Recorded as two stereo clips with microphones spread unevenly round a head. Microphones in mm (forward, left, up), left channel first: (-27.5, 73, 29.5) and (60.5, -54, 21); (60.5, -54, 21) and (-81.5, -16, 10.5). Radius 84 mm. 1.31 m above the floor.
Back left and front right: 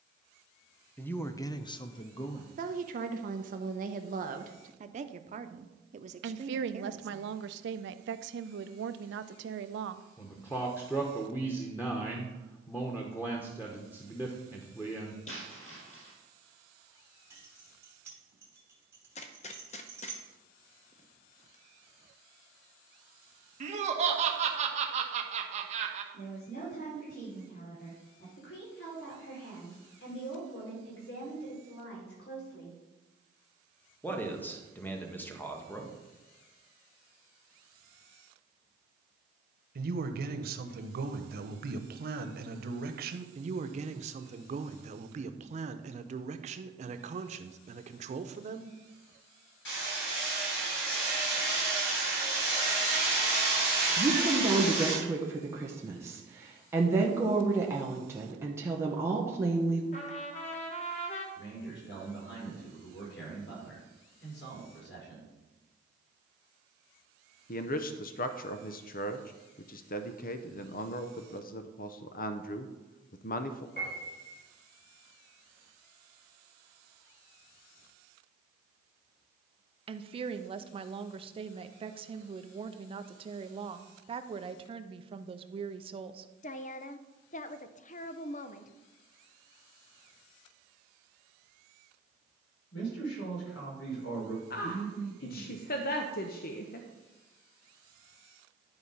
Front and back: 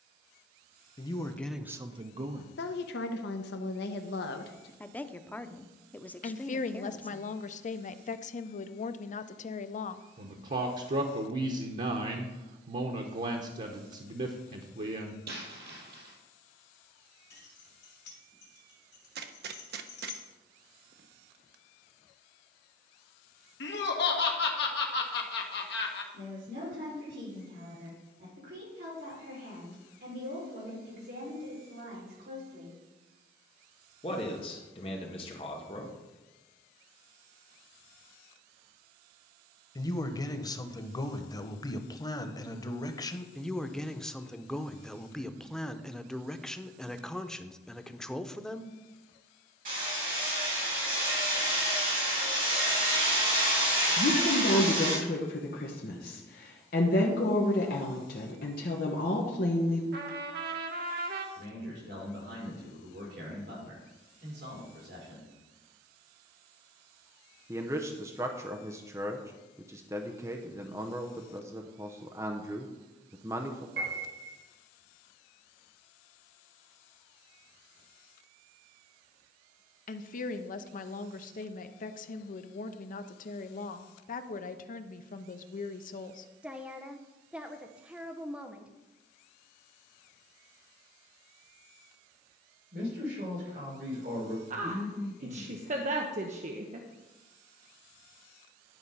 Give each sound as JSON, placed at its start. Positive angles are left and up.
{"t": 1.0, "sound": "a man speaking", "azimuth_deg": 45, "distance_m": 0.8}
{"t": 2.6, "sound": "a woman speaking", "azimuth_deg": -15, "distance_m": 0.8}
{"t": 4.8, "sound": "a woman speaking", "azimuth_deg": -95, "distance_m": 0.7}
{"t": 6.2, "sound": "a woman speaking", "azimuth_deg": -55, "distance_m": 0.6}
{"t": 10.2, "sound": "a man speaking", "azimuth_deg": -160, "distance_m": 1.0}
{"t": 15.3, "sound": "a dropped coin", "azimuth_deg": 170, "distance_m": 4.5}
{"t": 17.3, "sound": "keys jangling", "azimuth_deg": 20, "distance_m": 2.5}
{"t": 19.1, "sound": "a gunshot", "azimuth_deg": 175, "distance_m": 0.8}
{"t": 23.6, "sound": "laughter", "azimuth_deg": -10, "distance_m": 1.7}
{"t": 26.1, "sound": "a woman speaking", "azimuth_deg": 165, "distance_m": 5.0}
{"t": 28.4, "sound": "a woman speaking", "azimuth_deg": 135, "distance_m": 4.5}
{"t": 34.0, "sound": "a man speaking", "azimuth_deg": 45, "distance_m": 1.4}
{"t": 39.8, "sound": "a man speaking", "azimuth_deg": -80, "distance_m": 1.0}
{"t": 43.4, "sound": "a man speaking", "azimuth_deg": -100, "distance_m": 0.7}
{"t": 49.6, "sound": "hammering", "azimuth_deg": 120, "distance_m": 4.0}
{"t": 54.0, "sound": "a woman speaking", "azimuth_deg": 15, "distance_m": 1.2}
{"t": 59.9, "sound": "a trumpet", "azimuth_deg": 175, "distance_m": 1.3}
{"t": 61.4, "sound": "a man speaking", "azimuth_deg": 145, "distance_m": 5.0}
{"t": 67.5, "sound": "a man speaking", "azimuth_deg": 95, "distance_m": 0.7}
{"t": 73.8, "sound": "a piano", "azimuth_deg": 155, "distance_m": 4.5}
{"t": 79.9, "sound": "a woman speaking", "azimuth_deg": -15, "distance_m": 0.7}
{"t": 86.4, "sound": "a woman speaking", "azimuth_deg": 80, "distance_m": 0.7}
{"t": 92.7, "sound": "a man speaking", "azimuth_deg": 125, "distance_m": 4.5}
{"t": 94.5, "sound": "a woman speaking", "azimuth_deg": 135, "distance_m": 0.7}